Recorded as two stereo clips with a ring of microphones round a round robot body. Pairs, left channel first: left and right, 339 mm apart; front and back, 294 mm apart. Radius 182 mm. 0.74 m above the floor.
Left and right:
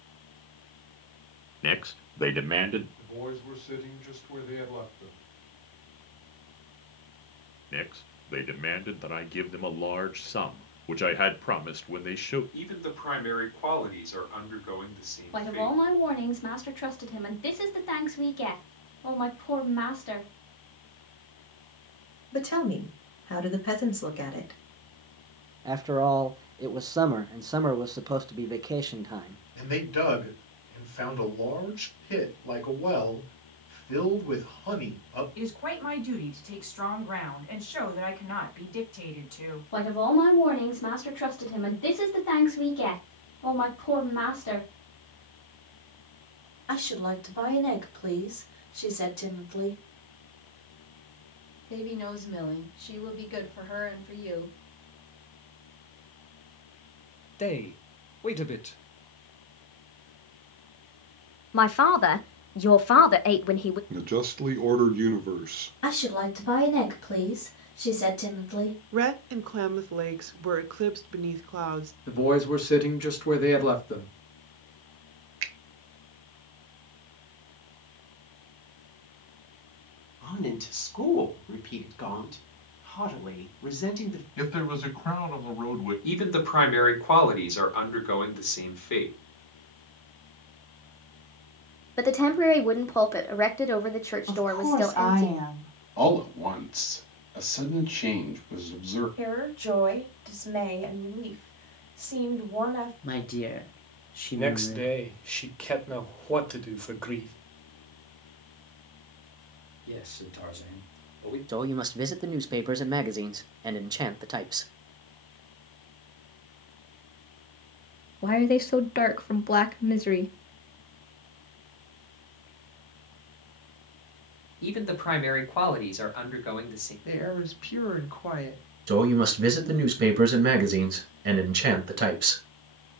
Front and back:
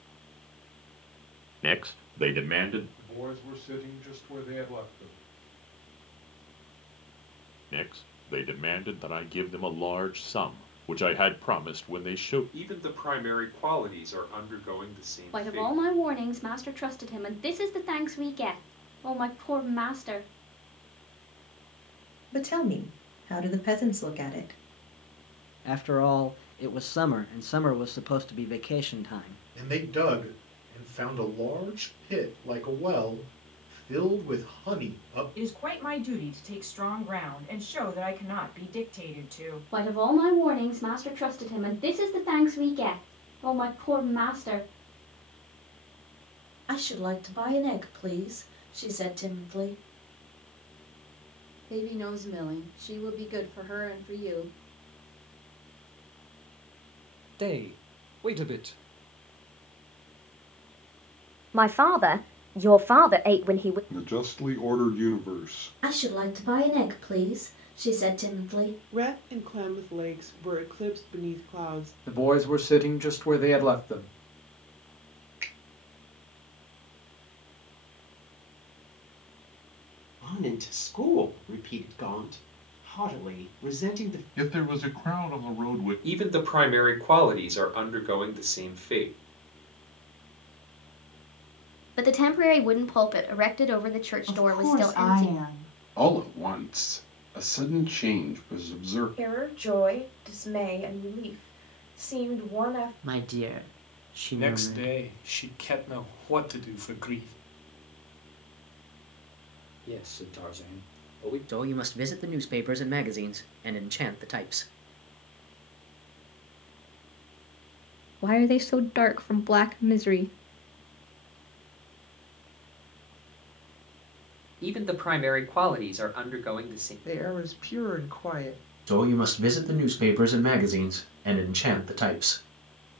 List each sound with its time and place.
1.6 s a man speaking: 85° left, 0.6 m; by 2.9 s 140° right, 0.6 m
3.0 s a man speaking: 85° left, 3 m
7.7 s a man speaking: 60° left, 0.5 m
12.5 s a man speaking: 100° left, 2.5 m
15.3 s a woman speaking: 90° left, 1.9 m
22.3 s a woman speaking: 55° left, 1.6 m
25.6 s a man speaking: 15° right, 0.5 m
29.6 s a man speaking: 110° left, 3 m
35.4 s a woman speaking: 95° left, 4 m
39.7 s a woman speaking: 105° left, 2 m
46.7 s a woman speaking: 110° left, 3 m
51.7 s a woman speaking: 100° left, 1.6 m
57.4 s a man speaking: 130° left, 0.7 m
61.5 s a man speaking: 100° left, 0.5 m
63.9 s a man speaking: 75° right, 0.6 m
65.8 s a woman speaking: 120° left, 2 m
68.9 s a woman speaking: 115° right, 0.6 m
72.1 s a man speaking: 75° left, 1.4 m
75.4 s a finger snap: 105° right, 0.8 m
80.2 s a woman speaking: 60° left, 1.4 m
84.4 s a man speaking: 95° left, 4.5 m
86.0 s a man speaking: 110° left, 1.8 m
92.0 s a woman speaking: 10° left, 0.9 m
94.3 s a woman speaking: 20° left, 1.4 m
96.0 s a man speaking: 95° left, 4 m
99.2 s a woman speaking: 95° left, 4 m
103.0 s a woman speaking: 150° left, 0.7 m
104.4 s a man speaking: 5° left, 1.1 m
109.9 s a man speaking: 80° left, 3 m
111.5 s a man speaking: 160° right, 0.5 m
118.2 s a woman speaking: 40° left, 0.6 m
124.6 s a man speaking: 95° left, 1.4 m
127.0 s a woman speaking: 80° left, 1.1 m
128.9 s a man speaking: 135° right, 1.3 m